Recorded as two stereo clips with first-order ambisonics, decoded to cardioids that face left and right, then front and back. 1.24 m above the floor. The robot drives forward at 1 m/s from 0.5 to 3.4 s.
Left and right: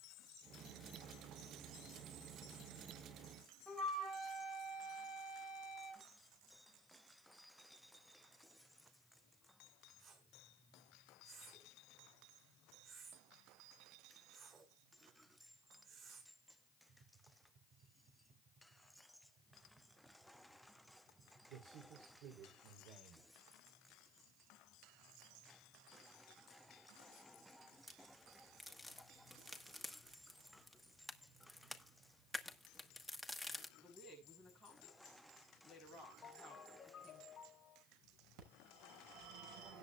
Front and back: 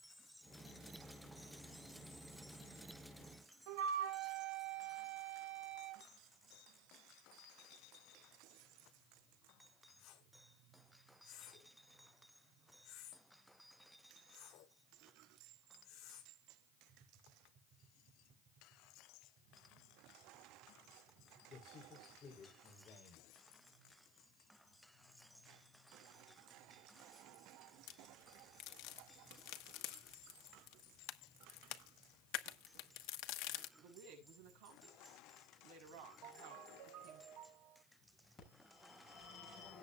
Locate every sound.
3.7 s a flute: straight behind, 3.5 m
10.0 s a whoosh: 35° right, 3 m
16.9 s tapping: 135° right, 5.5 m
21.5 s a man speaking: 65° right, 3.5 m
27.9 s a crack: straight ahead, 1.1 m
33.8 s a woman speaking: 175° right, 7.5 m
36.2 s a ringtone: 165° left, 4 m
38.4 s a phone ringing: 75° right, 6.5 m